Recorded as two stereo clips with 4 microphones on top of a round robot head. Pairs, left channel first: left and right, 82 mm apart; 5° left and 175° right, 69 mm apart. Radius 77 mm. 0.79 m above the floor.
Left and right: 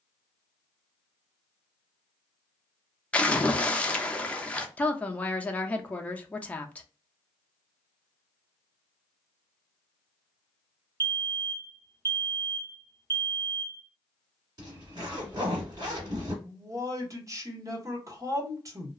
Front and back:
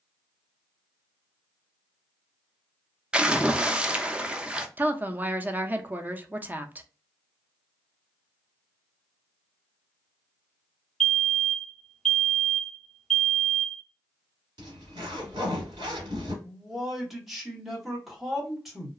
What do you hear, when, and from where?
3.1 s a splash: 135° left, 0.5 m
4.8 s a woman speaking: 145° left, 0.5 m
11.0 s a fire alarm: 85° left, 1.6 m
14.6 s a zipper: 145° right, 1.5 m
16.4 s a man speaking: 90° right, 1.0 m